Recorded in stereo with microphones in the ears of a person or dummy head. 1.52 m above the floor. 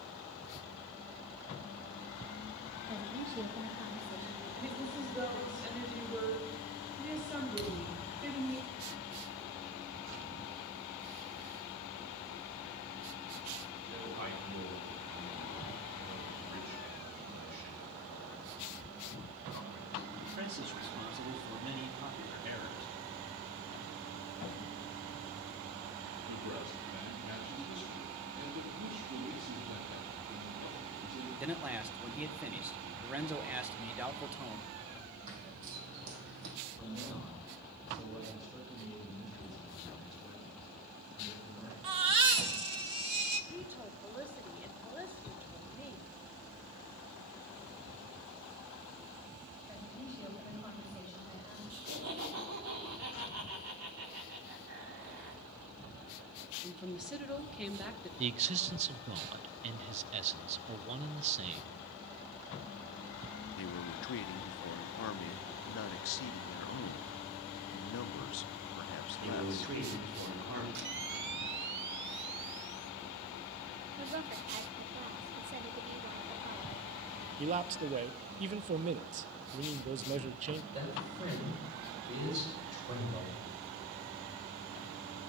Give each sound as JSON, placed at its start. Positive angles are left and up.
{"t": 2.9, "sound": "a woman speaking", "side_deg": -30, "distance_m": 1.4}
{"t": 4.6, "sound": "a woman speaking", "side_deg": -10, "distance_m": 8.5}
{"t": 7.6, "sound": "a thud", "side_deg": -30, "distance_m": 1.8}
{"t": 13.8, "sound": "a man speaking", "side_deg": -80, "distance_m": 8.5}
{"t": 20.2, "sound": "a man speaking", "side_deg": -55, "distance_m": 3.0}
{"t": 26.3, "sound": "a man speaking", "side_deg": -75, "distance_m": 3.5}
{"t": 31.4, "sound": "a man speaking", "side_deg": -15, "distance_m": 1.2}
{"t": 35.3, "sound": "running footsteps", "side_deg": -50, "distance_m": 2.5}
{"t": 36.8, "sound": "a man speaking", "side_deg": -15, "distance_m": 8.0}
{"t": 41.8, "sound": "a baby crying", "side_deg": -35, "distance_m": 1.9}
{"t": 43.5, "sound": "a woman speaking", "side_deg": -10, "distance_m": 1.8}
{"t": 49.7, "sound": "a woman speaking", "side_deg": -20, "distance_m": 6.5}
{"t": 51.7, "sound": "laughter", "side_deg": -80, "distance_m": 4.5}
{"t": 56.6, "sound": "a woman speaking", "side_deg": -10, "distance_m": 1.6}
{"t": 58.2, "sound": "a man speaking", "side_deg": -40, "distance_m": 0.7}
{"t": 63.6, "sound": "a man speaking", "side_deg": 60, "distance_m": 0.8}
{"t": 69.2, "sound": "a man speaking", "side_deg": -85, "distance_m": 5.0}
{"t": 70.8, "sound": "a camera shutter", "side_deg": -65, "distance_m": 1.0}
{"t": 74.0, "sound": "a woman speaking", "side_deg": -45, "distance_m": 0.7}
{"t": 77.4, "sound": "a man speaking", "side_deg": -45, "distance_m": 0.6}
{"t": 80.7, "sound": "a man speaking", "side_deg": -35, "distance_m": 6.5}